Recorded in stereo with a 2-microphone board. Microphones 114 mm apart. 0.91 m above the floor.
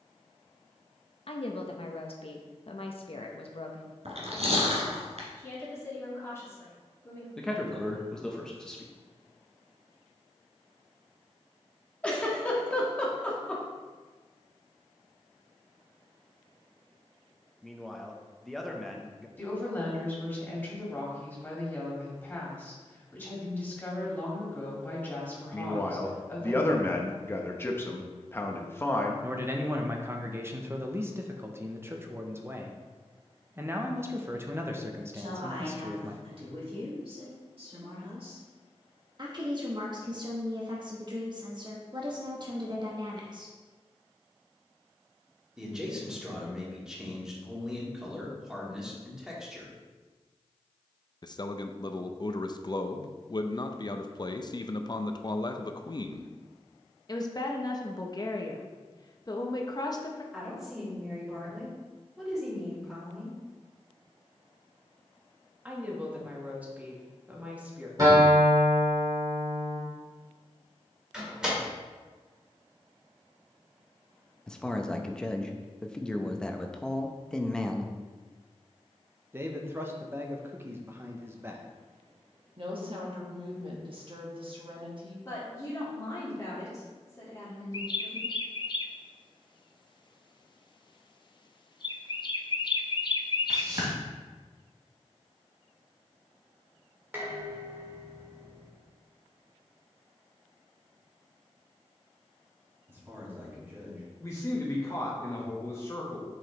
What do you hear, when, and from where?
1.3 s a woman speaking: 55° left (ahead or behind), 0.7 m
4.0 s chewing: 65° right (ahead or behind), 1.8 m
5.4 s a woman speaking: 25° left (ahead or behind), 2 m
7.4 s a man speaking: 5° left (ahead or behind), 0.8 m
12.0 s a giggle: 10° left (ahead or behind), 1.2 m
17.6 s a man speaking: centre (ahead or behind), 0.8 m
19.4 s a woman speaking: 15° left (ahead or behind), 2 m
25.5 s a man speaking: 20° left (ahead or behind), 0.9 m
29.2 s a man speaking: 20° right (ahead or behind), 0.7 m
35.1 s a woman speaking: 55° right (ahead or behind), 3 m
39.2 s a woman speaking: 40° right (ahead or behind), 1.1 m
45.6 s a man speaking: 5° right (ahead or behind), 1.7 m
51.2 s a man speaking: 40° left (ahead or behind), 0.5 m
57.1 s a woman speaking: 35° left (ahead or behind), 0.7 m
60.3 s a woman speaking: 5° right (ahead or behind), 3 m
65.7 s a woman speaking: 15° right (ahead or behind), 1.3 m
68.0 s a guitar: 30° right (ahead or behind), 2.5 m
71.1 s a door slam: 5° right (ahead or behind), 2.0 m
74.5 s a man speaking: 5° left (ahead or behind), 0.6 m
79.3 s a man speaking: 20° right (ahead or behind), 0.7 m
82.6 s a woman speaking: 50° right (ahead or behind), 1.5 m
85.2 s a woman speaking: 25° left (ahead or behind), 2.0 m
87.7 s a bird: 45° left (ahead or behind), 0.5 m
93.5 s a whoosh: 35° right (ahead or behind), 2.5 m
97.1 s dishes clattering: 20° right (ahead or behind), 1.7 m
102.9 s a man speaking: 20° right (ahead or behind), 2 m
104.2 s a man speaking: 25° left (ahead or behind), 1.0 m